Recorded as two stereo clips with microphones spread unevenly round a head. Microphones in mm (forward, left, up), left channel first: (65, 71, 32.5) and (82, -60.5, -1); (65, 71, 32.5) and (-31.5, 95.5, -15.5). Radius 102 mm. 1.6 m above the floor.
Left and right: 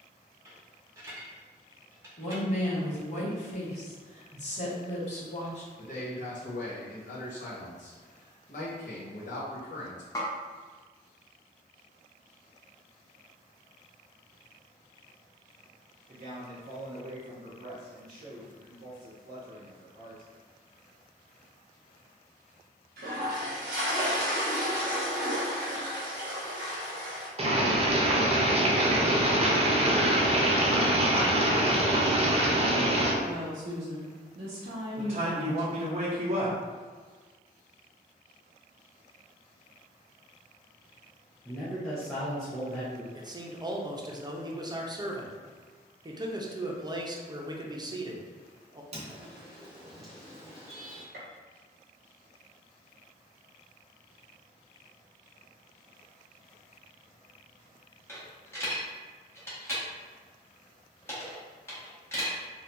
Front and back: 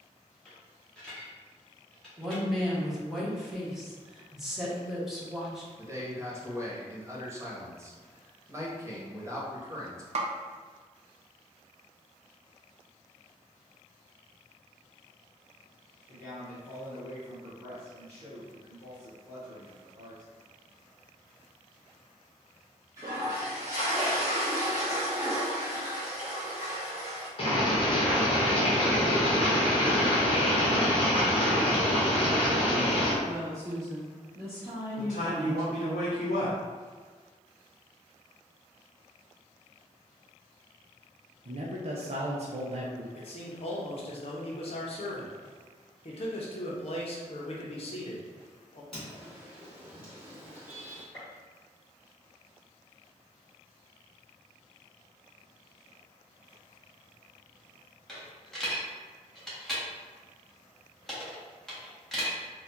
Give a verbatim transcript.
One man with white face and set lips watched. The day passed away in utter silence. Night came without recurrence. The gown had fallen away from her breast and showed the convulsive fluttering of her heart. Well, Susan, this time... What time do you want me to wake you up? Never does silence hold that group. It seemed almost as though he was our servant. He took us to a place where we could be seated. Oh.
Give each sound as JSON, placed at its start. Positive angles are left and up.
{"t": 0.5, "sound": "a dropped coin", "azimuth_deg": -5, "distance_m": 1.2}
{"t": 2.2, "sound": "a woman speaking", "azimuth_deg": 75, "distance_m": 1.4}
{"t": 5.8, "sound": "a man speaking", "azimuth_deg": 95, "distance_m": 1.4}
{"t": 10.2, "sound": "a snare drum", "azimuth_deg": 135, "distance_m": 0.5}
{"t": 16.1, "sound": "a man speaking", "azimuth_deg": -105, "distance_m": 1.6}
{"t": 23.0, "sound": "a toilet flushing", "azimuth_deg": -105, "distance_m": 1.0}
{"t": 27.4, "sound": "boiling", "azimuth_deg": -35, "distance_m": 0.8}
{"t": 33.2, "sound": "a woman speaking", "azimuth_deg": -85, "distance_m": 0.8}
{"t": 35.0, "sound": "a man speaking", "azimuth_deg": -65, "distance_m": 0.7}
{"t": 41.5, "sound": "a man speaking", "azimuth_deg": 160, "distance_m": 0.5}
{"t": 43.1, "sound": "a man speaking", "azimuth_deg": -20, "distance_m": 0.8}
{"t": 48.9, "sound": "footsteps", "azimuth_deg": -60, "distance_m": 1.9}
{"t": 51.1, "sound": "a gunshot", "azimuth_deg": -95, "distance_m": 1.5}
{"t": 58.1, "sound": "a dropped coin", "azimuth_deg": 45, "distance_m": 1.3}